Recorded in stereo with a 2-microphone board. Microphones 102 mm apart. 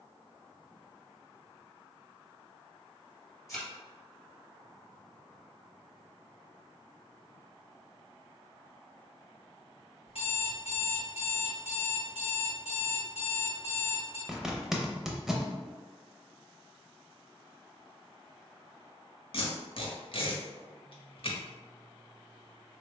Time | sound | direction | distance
3.5 | a thud | 30° left (ahead or behind) | 1.6 m
10.1 | an alarm clock | 60° left (ahead or behind) | 1.3 m
14.3 | a zipper | 5° right (ahead or behind) | 0.6 m
19.3 | tape being pulled | 55° left (ahead or behind) | 0.8 m